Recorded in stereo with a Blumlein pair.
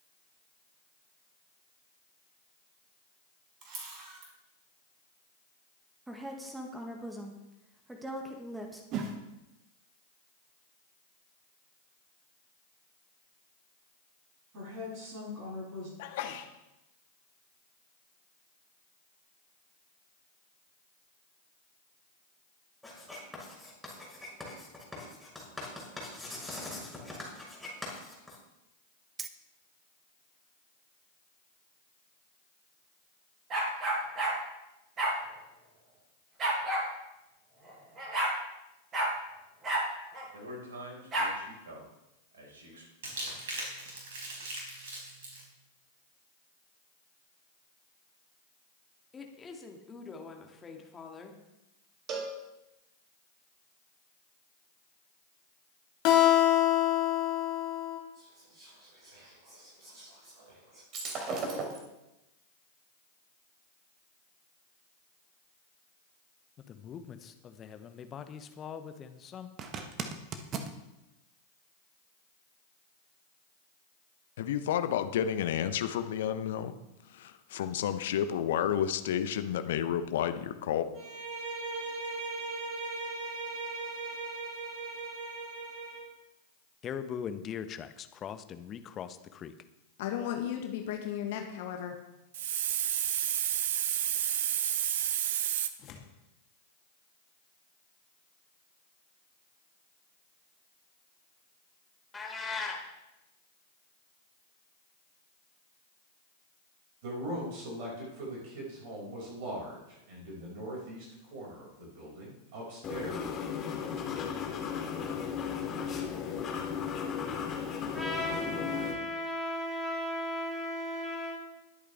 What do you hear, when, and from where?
3.6 s a camera shutter: 40° right, 4.5 m
6.1 s a woman speaking: 10° right, 1.9 m
8.9 s a whoosh: 35° right, 1.6 m
14.5 s a woman speaking: 40° right, 8.5 m
16.0 s a sneeze: 50° left, 1.8 m
22.8 s writing: straight ahead, 6 m
29.2 s keys jangling: 20° right, 0.8 m
33.5 s a dog barking: 30° right, 8 m
40.3 s a man speaking: 65° right, 5 m
43.0 s crumpling: 60° right, 5 m
49.1 s a woman speaking: 15° left, 2 m
52.1 s a cowbell: 30° right, 1.8 m
56.0 s a guitar: 40° left, 2.5 m
58.1 s whispering: 45° right, 5.5 m
60.9 s breaking glass: 35° right, 3 m
66.6 s a man speaking: 25° left, 1.2 m
69.6 s a zipper: 30° right, 1.2 m
74.4 s a man speaking: 60° left, 0.9 m
80.9 s a violin: 35° right, 8 m
86.8 s a man speaking: 25° left, 1.0 m
90.0 s a woman speaking: 50° left, 1.6 m
92.3 s a hiss: 55° right, 0.8 m
95.8 s tearing paper: 35° left, 2 m
102.1 s a cat meowing: 10° left, 2 m
107.0 s a man speaking: 45° right, 6 m
112.8 s writing: 25° left, 2.5 m
117.9 s a trumpet: 5° right, 4.5 m